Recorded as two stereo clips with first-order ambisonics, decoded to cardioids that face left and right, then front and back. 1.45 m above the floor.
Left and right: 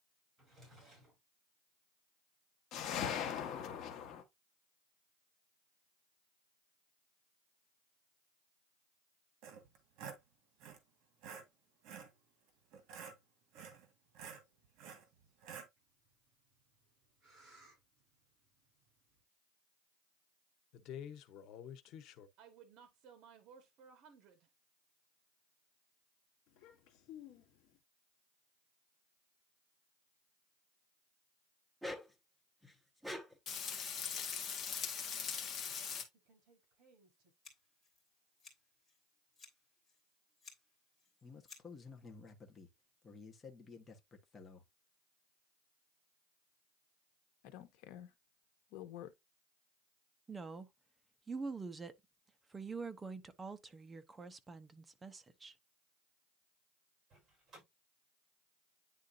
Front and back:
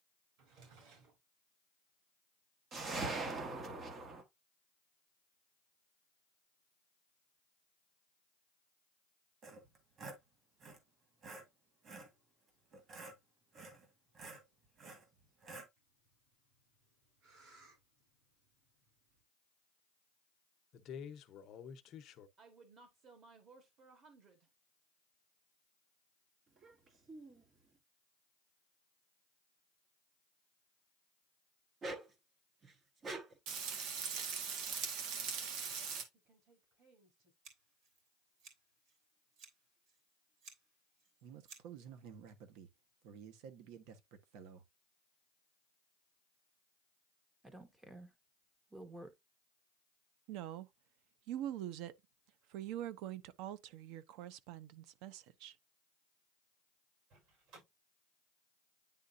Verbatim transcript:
The days were always too short. I would not sell my horse for a hundred. Puppy. You can take pains to... We must close in on him rapidly, for he is said to be a desperate fellow. I don't care. We'll work. No, you will lose it, for you are going to alter your correspondence message.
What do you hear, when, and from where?
0.4 s a drawer: 165° right, 5 m
2.7 s a whoosh: 125° left, 1.3 m
9.4 s sawing: 120° right, 1.6 m
15.8 s breathing: 140° right, 7.5 m
20.7 s a man speaking: 50° left, 0.9 m
22.4 s a woman speaking: 130° right, 1.3 m
26.5 s a child speaking: 115° left, 2.5 m
31.8 s a dog barking: 175° left, 0.8 m
33.5 s frying: 150° left, 1.5 m
36.1 s a woman speaking: 130° right, 7 m
37.5 s scissors: 160° left, 3 m
41.2 s a man speaking: 160° left, 1.2 m
47.4 s a woman speaking: 100° left, 1.2 m
50.3 s a woman speaking: 165° right, 0.7 m
57.1 s a door slam: 150° right, 5.5 m